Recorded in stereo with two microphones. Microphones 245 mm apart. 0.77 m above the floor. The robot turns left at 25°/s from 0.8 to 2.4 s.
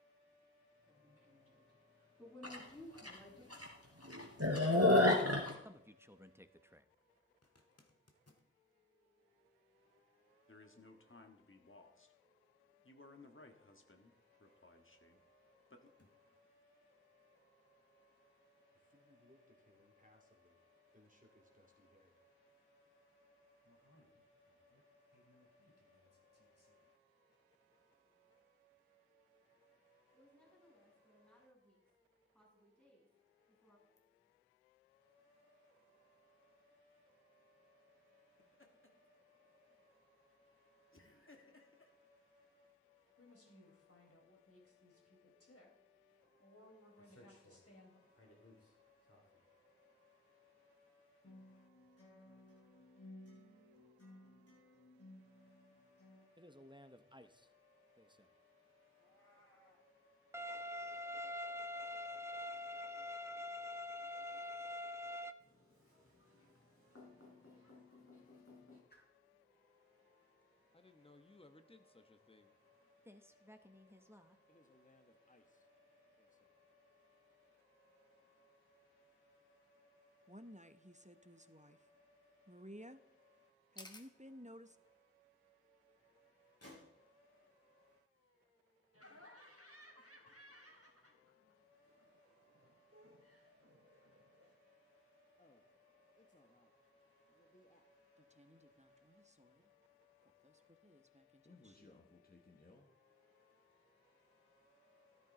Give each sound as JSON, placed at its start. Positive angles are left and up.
{"t": 0.9, "sound": "a woman speaking", "side_deg": -20, "distance_m": 8.5}
{"t": 2.4, "sound": "chewing", "side_deg": -75, "distance_m": 2.0}
{"t": 5.7, "sound": "a man speaking", "side_deg": -10, "distance_m": 0.6}
{"t": 7.4, "sound": "a zipper", "side_deg": 80, "distance_m": 1.4}
{"t": 10.5, "sound": "a man speaking", "side_deg": 55, "distance_m": 1.5}
{"t": 16.0, "sound": "a thud", "side_deg": 75, "distance_m": 3.0}
{"t": 18.7, "sound": "a man speaking", "side_deg": -35, "distance_m": 2.5}
{"t": 23.6, "sound": "a man speaking", "side_deg": 85, "distance_m": 4.0}
{"t": 30.1, "sound": "a woman speaking", "side_deg": 5, "distance_m": 7.5}
{"t": 34.0, "sound": "a ringtone", "side_deg": 30, "distance_m": 2.5}
{"t": 38.4, "sound": "laughter", "side_deg": 55, "distance_m": 2.0}
{"t": 43.2, "sound": "a woman speaking", "side_deg": 70, "distance_m": 4.0}
{"t": 47.0, "sound": "a man speaking", "side_deg": 65, "distance_m": 3.5}
{"t": 51.2, "sound": "a guitar", "side_deg": 70, "distance_m": 9.0}
{"t": 56.4, "sound": "a man speaking", "side_deg": -20, "distance_m": 0.7}
{"t": 59.0, "sound": "a cat meowing", "side_deg": 55, "distance_m": 3.5}
{"t": 60.3, "sound": "a violin", "side_deg": -10, "distance_m": 0.7}
{"t": 65.4, "sound": "knocking", "side_deg": 65, "distance_m": 5.0}
{"t": 68.9, "sound": "a whoosh", "side_deg": 40, "distance_m": 4.0}
{"t": 70.7, "sound": "a man speaking", "side_deg": 25, "distance_m": 0.9}
{"t": 73.0, "sound": "a woman speaking", "side_deg": -10, "distance_m": 0.8}
{"t": 74.5, "sound": "a man speaking", "side_deg": 30, "distance_m": 1.0}
{"t": 80.3, "sound": "a woman speaking", "side_deg": -30, "distance_m": 0.6}
{"t": 83.8, "sound": "a camera shutter", "side_deg": 15, "distance_m": 1.2}
{"t": 86.6, "sound": "a gunshot", "side_deg": 80, "distance_m": 7.0}
{"t": 88.9, "sound": "laughter", "side_deg": -70, "distance_m": 3.0}
{"t": 95.4, "sound": "a man speaking", "side_deg": 30, "distance_m": 0.9}
{"t": 98.2, "sound": "a woman speaking", "side_deg": -30, "distance_m": 1.0}
{"t": 101.5, "sound": "a man speaking", "side_deg": 35, "distance_m": 1.4}